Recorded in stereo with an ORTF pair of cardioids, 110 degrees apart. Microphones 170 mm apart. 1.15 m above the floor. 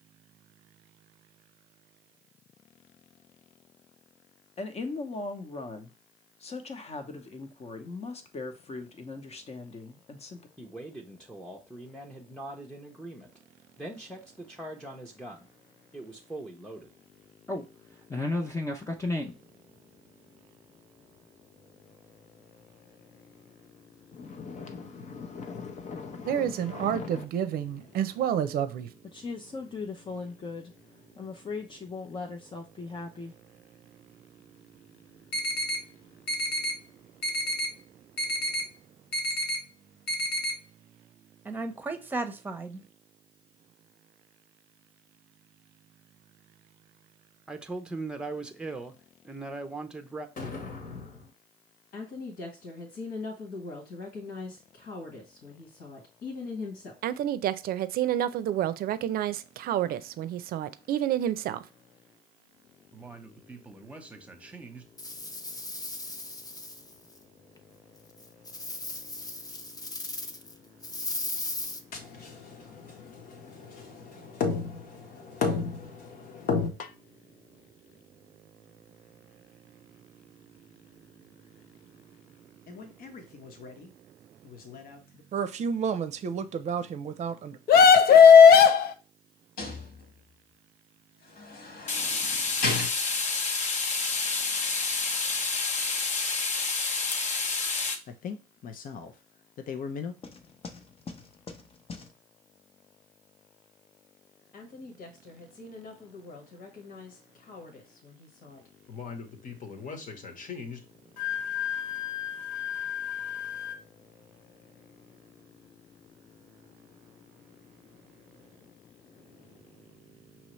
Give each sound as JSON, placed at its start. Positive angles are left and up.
{"t": 4.6, "sound": "a woman speaking", "azimuth_deg": 40, "distance_m": 0.9}
{"t": 10.6, "sound": "a man speaking", "azimuth_deg": 5, "distance_m": 0.7}
{"t": 17.5, "sound": "a man speaking", "azimuth_deg": 15, "distance_m": 0.6}
{"t": 24.1, "sound": "snoring", "azimuth_deg": 45, "distance_m": 0.7}
{"t": 26.2, "sound": "a man speaking", "azimuth_deg": -65, "distance_m": 0.6}
{"t": 29.0, "sound": "a woman speaking", "azimuth_deg": 30, "distance_m": 0.6}
{"t": 35.3, "sound": "an alarm", "azimuth_deg": 70, "distance_m": 1.6}
{"t": 41.5, "sound": "a woman speaking", "azimuth_deg": -10, "distance_m": 0.8}
{"t": 47.5, "sound": "a man speaking", "azimuth_deg": -5, "distance_m": 0.6}
{"t": 50.4, "sound": "an explosion", "azimuth_deg": 55, "distance_m": 1.3}
{"t": 51.9, "sound": "a woman speaking", "azimuth_deg": 70, "distance_m": 1.7}
{"t": 57.0, "sound": "a woman speaking", "azimuth_deg": -60, "distance_m": 0.5}
{"t": 62.9, "sound": "a man speaking", "azimuth_deg": -10, "distance_m": 1.0}
{"t": 65.0, "sound": "a rattle", "azimuth_deg": 20, "distance_m": 0.7}
{"t": 71.9, "sound": "tapping", "azimuth_deg": 60, "distance_m": 1.2}
{"t": 76.8, "sound": "a snare drum", "azimuth_deg": 50, "distance_m": 0.5}
{"t": 82.7, "sound": "a man speaking", "azimuth_deg": 60, "distance_m": 1.1}
{"t": 85.3, "sound": "a woman speaking", "azimuth_deg": -45, "distance_m": 0.6}
{"t": 87.7, "sound": "a scream", "azimuth_deg": 65, "distance_m": 0.8}
{"t": 89.6, "sound": "a rattle", "azimuth_deg": 65, "distance_m": 1.6}
{"t": 91.9, "sound": "frying", "azimuth_deg": 45, "distance_m": 0.9}
{"t": 98.1, "sound": "a man speaking", "azimuth_deg": 55, "distance_m": 0.6}
{"t": 100.2, "sound": "knocking", "azimuth_deg": 35, "distance_m": 0.8}
{"t": 104.5, "sound": "a woman speaking", "azimuth_deg": 55, "distance_m": 1.3}
{"t": 108.9, "sound": "a man speaking", "azimuth_deg": 55, "distance_m": 1.2}
{"t": 111.2, "sound": "a flute", "azimuth_deg": 55, "distance_m": 1.2}